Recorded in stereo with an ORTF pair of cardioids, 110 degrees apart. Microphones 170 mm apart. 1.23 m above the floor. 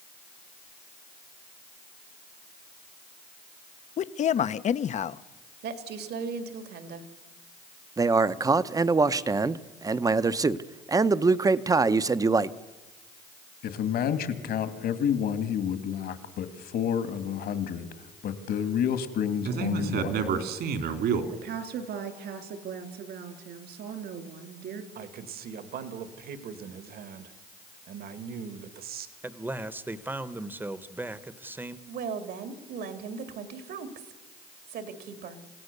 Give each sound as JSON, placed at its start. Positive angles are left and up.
{"t": 4.0, "sound": "a man speaking", "azimuth_deg": 45, "distance_m": 0.8}
{"t": 5.6, "sound": "a woman speaking", "azimuth_deg": -65, "distance_m": 2.5}
{"t": 8.0, "sound": "a man speaking", "azimuth_deg": -20, "distance_m": 0.8}
{"t": 13.6, "sound": "a man speaking", "azimuth_deg": 65, "distance_m": 2.5}
{"t": 19.4, "sound": "a man speaking", "azimuth_deg": -65, "distance_m": 3.0}
{"t": 21.3, "sound": "a woman speaking", "azimuth_deg": -65, "distance_m": 3.5}
{"t": 24.9, "sound": "a man speaking", "azimuth_deg": -60, "distance_m": 2.0}
{"t": 29.2, "sound": "a man speaking", "azimuth_deg": -10, "distance_m": 1.1}
{"t": 31.9, "sound": "a woman speaking", "azimuth_deg": -65, "distance_m": 2.5}